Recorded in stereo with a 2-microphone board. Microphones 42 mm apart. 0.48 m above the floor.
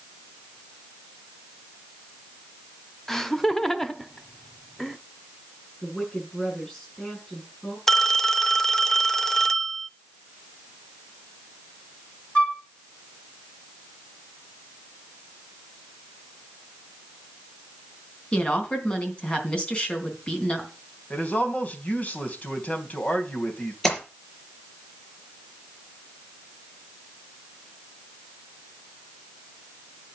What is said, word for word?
The wicked brothers stamped and spoke. He had offered money to have Mister Sherwood beaten up. It is almost useless to attempt to argue with these.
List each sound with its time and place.
3.1 s laughter: 10° left (ahead or behind), 1.2 m
5.8 s a woman speaking: 15° left (ahead or behind), 7 m
7.9 s a phone ringing: 10° left (ahead or behind), 0.7 m
12.3 s a flute: 35° left (ahead or behind), 2.0 m
18.3 s a woman speaking: 30° left (ahead or behind), 3.5 m
21.1 s a man speaking: 40° left (ahead or behind), 3 m
23.8 s a splash: 10° left (ahead or behind), 7 m